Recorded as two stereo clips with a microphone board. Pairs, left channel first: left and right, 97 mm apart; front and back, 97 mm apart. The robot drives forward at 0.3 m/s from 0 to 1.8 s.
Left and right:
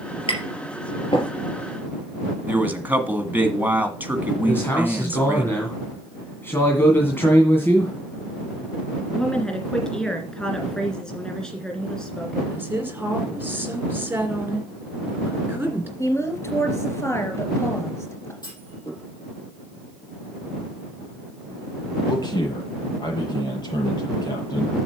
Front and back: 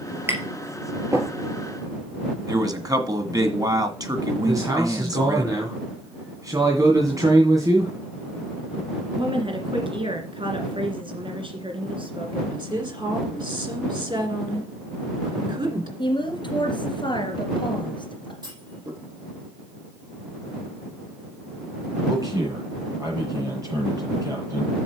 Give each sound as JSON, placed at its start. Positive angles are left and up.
{"t": 0.3, "sound": "tapping", "azimuth_deg": 115, "distance_m": 3.0}
{"t": 2.5, "sound": "a man speaking", "azimuth_deg": -155, "distance_m": 1.7}
{"t": 4.5, "sound": "a man speaking", "azimuth_deg": 150, "distance_m": 2.0}
{"t": 9.1, "sound": "a woman speaking", "azimuth_deg": 170, "distance_m": 2.0}
{"t": 12.5, "sound": "a woman speaking", "azimuth_deg": -155, "distance_m": 2.5}
{"t": 16.0, "sound": "a woman speaking", "azimuth_deg": 30, "distance_m": 3.0}
{"t": 18.4, "sound": "a clunk", "azimuth_deg": 135, "distance_m": 5.5}
{"t": 22.1, "sound": "a man speaking", "azimuth_deg": 130, "distance_m": 6.0}